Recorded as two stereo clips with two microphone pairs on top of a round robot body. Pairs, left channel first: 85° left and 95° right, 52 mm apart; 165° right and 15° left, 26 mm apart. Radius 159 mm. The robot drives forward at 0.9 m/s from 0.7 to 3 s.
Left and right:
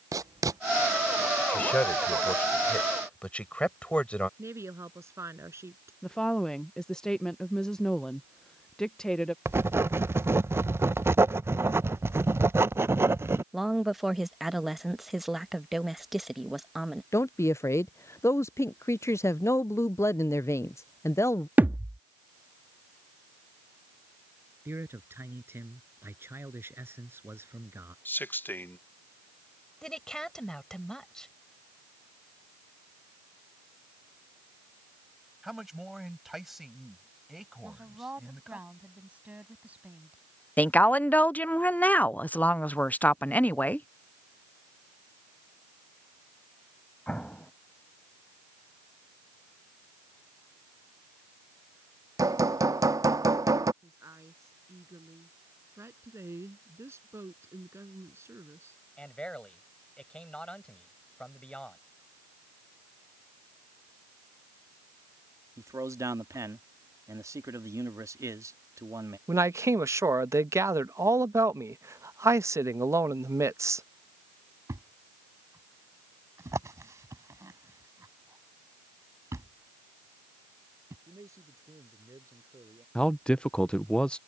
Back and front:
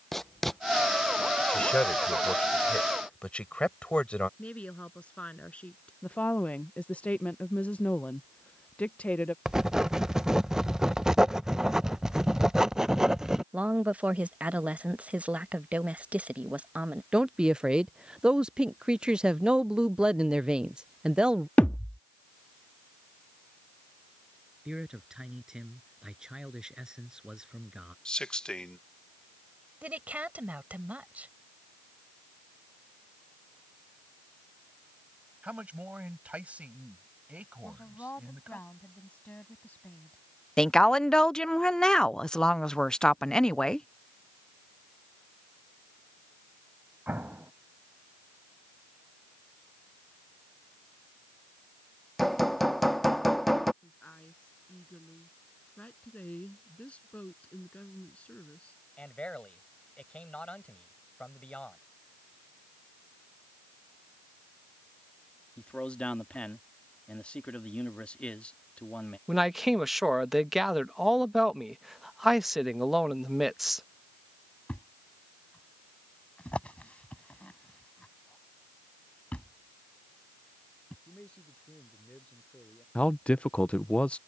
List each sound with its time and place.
0.1 s writing: 85° right
1.5 s a man speaking: 145° left; by 4.3 s 155° left
4.4 s a woman speaking: 130° right
6.0 s a woman speaking: 165° left
9.4 s writing: 50° right
13.5 s a woman speaking: 10° right
17.1 s a woman speaking: 55° left
21.6 s a thud: 155° right
24.6 s a man speaking: 50° right
28.1 s a man speaking: 140° left
29.8 s a woman speaking: 5° left
35.4 s a man speaking: 10° right
37.6 s a woman speaking: 160° right
40.6 s a woman speaking: 135° left
47.1 s an explosion: 10° left
52.2 s hammering: 85° right
53.8 s a woman speaking: 130° right
55.8 s a woman speaking: 135° right
59.0 s a man speaking: 155° left
65.6 s a man speaking: 125° right
69.3 s a man speaking: 65° right
74.7 s a thud: 130° right
81.1 s a man speaking: 120° right
83.0 s a man speaking: 160° left